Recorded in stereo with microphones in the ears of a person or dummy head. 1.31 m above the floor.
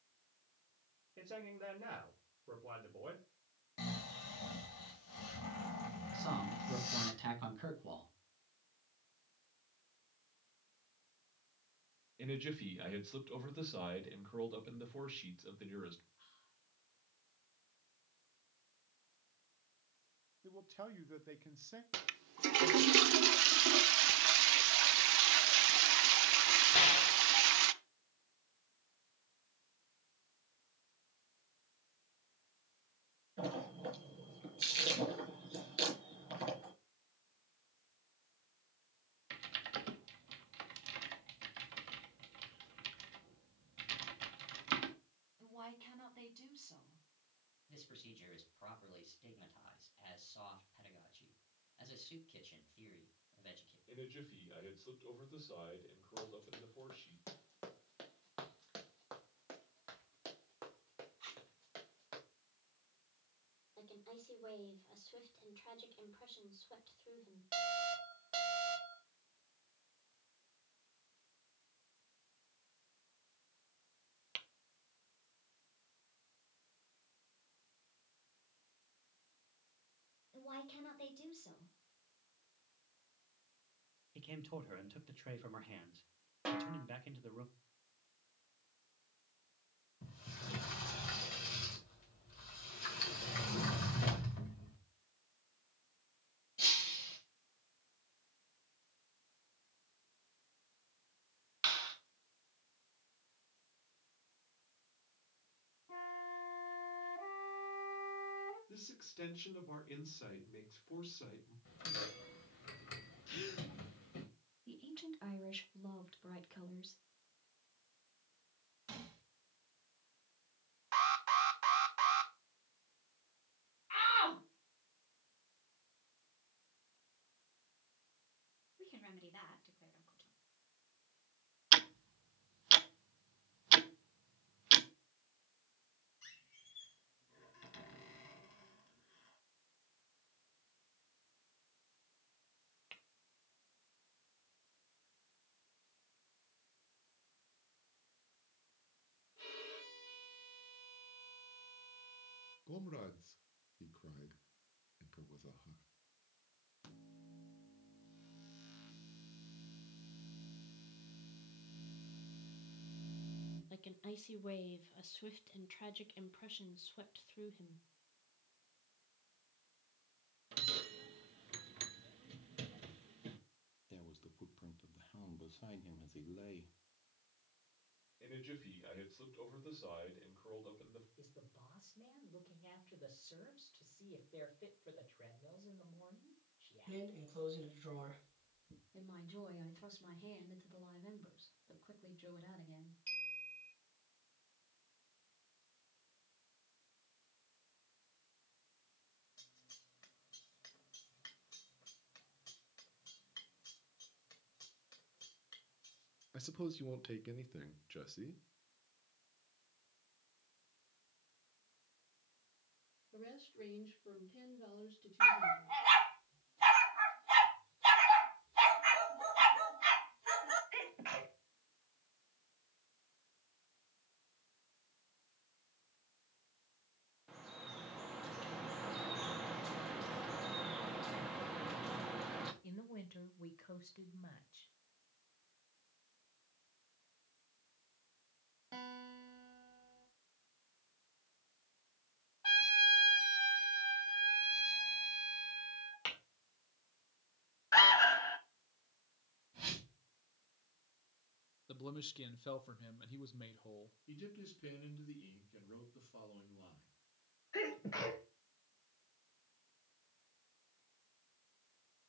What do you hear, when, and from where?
1.2 s a man speaking: 25° right (ahead or behind), 2 m
3.8 s snoring: 80° left, 1.4 m
6.1 s a man speaking: 55° right (ahead or behind), 1.6 m
12.2 s a man speaking: 5° right (ahead or behind), 1.8 m
16.2 s whispering: 75° left (ahead or behind), 1.6 m
20.4 s a man speaking: 15° right (ahead or behind), 0.7 m
21.9 s a toilet flushing: 65° right (ahead or behind), 0.5 m
26.7 s a gunshot: 35° left (ahead or behind), 1.1 m
33.4 s a splash: 30° right (ahead or behind), 3.5 m
39.3 s typing on a keyboard: 60° right (ahead or behind), 0.8 m
45.4 s a woman speaking: 20° right (ahead or behind), 3.5 m
47.7 s a man speaking: 35° left (ahead or behind), 4 m
53.9 s a man speaking: 25° left (ahead or behind), 3.5 m
56.2 s running footsteps: 30° left (ahead or behind), 1.7 m; by 62.2 s 20° right (ahead or behind), 3.5 m
61.2 s tape being pulled: 30° right (ahead or behind), 1.2 m
63.8 s a woman speaking: 20° left (ahead or behind), 4.5 m
67.5 s an alarm: 25° right (ahead or behind), 1.4 m
74.3 s tapping: 55° right (ahead or behind), 0.7 m
80.3 s a woman speaking: 30° left (ahead or behind), 4 m
84.2 s a man speaking: 30° right (ahead or behind), 1.3 m
86.5 s a snare drum: 5° right (ahead or behind), 1.2 m
90.0 s a sliding door: 40° left (ahead or behind), 2.0 m
96.6 s breaking glass: 20° left (ahead or behind), 3.5 m
101.6 s a clap: 20° right (ahead or behind), 2.5 m
105.9 s a flute: 60° left (ahead or behind), 2 m
108.7 s a man speaking: 55° left (ahead or behind), 2.5 m
111.7 s a bell: 65° left (ahead or behind), 1.2 m
113.3 s a gasp: 60° left (ahead or behind), 0.9 m
114.7 s a woman speaking: 5° left (ahead or behind), 1.8 m
118.9 s a gunshot: 20° right (ahead or behind), 0.6 m
120.9 s an alarm: 65° right (ahead or behind), 0.9 m
123.9 s a shout: 35° left (ahead or behind), 2 m
128.8 s a woman speaking: 15° left (ahead or behind), 2.5 m
131.7 s ticking: 65° right (ahead or behind), 0.5 m
136.2 s a squeak: 70° left (ahead or behind), 3 m
142.9 s tapping: 5° right (ahead or behind), 1.0 m
149.4 s a violin: 20° left (ahead or behind), 4.5 m
152.7 s a man speaking: 45° left (ahead or behind), 1.0 m
156.8 s a microwave: 85° left, 1.7 m
163.7 s a woman speaking: 40° left (ahead or behind), 1.0 m
170.5 s a bell: 30° right (ahead or behind), 0.8 m
173.9 s a man speaking: 25° left (ahead or behind), 0.7 m
178.2 s a man speaking: 5° left (ahead or behind), 3.5 m
181.2 s a man speaking: 35° left (ahead or behind), 3.5 m
186.9 s a drawer: 40° right (ahead or behind), 2.5 m
188.9 s a woman speaking: 15° left (ahead or behind), 4 m
193.1 s a clink: 10° left (ahead or behind), 1.8 m
199.4 s scissors: 15° left (ahead or behind), 1.0 m
206.3 s a man speaking: centre (ahead or behind), 0.8 m
213.1 s a woman speaking: 45° left (ahead or behind), 3 m
215.2 s a dog barking: 30° right (ahead or behind), 1.6 m
220.7 s a sneeze: 60° right (ahead or behind), 1.2 m
227.3 s dripping: centre (ahead or behind), 1.0 m
232.6 s a woman speaking: 40° left (ahead or behind), 0.9 m
238.7 s a guitar: 20° right (ahead or behind), 1.7 m
242.4 s a trumpet: 25° left (ahead or behind), 3.5 m
246.1 s tapping: 75° left (ahead or behind), 2 m
247.7 s an alarm: 20° left (ahead or behind), 0.5 m
249.5 s a whoosh: 25° right (ahead or behind), 3.5 m
251.7 s a man speaking: 25° left (ahead or behind), 0.6 m
254.1 s a man speaking: 70° left (ahead or behind), 2 m
257.5 s a sneeze: 20° left (ahead or behind), 0.8 m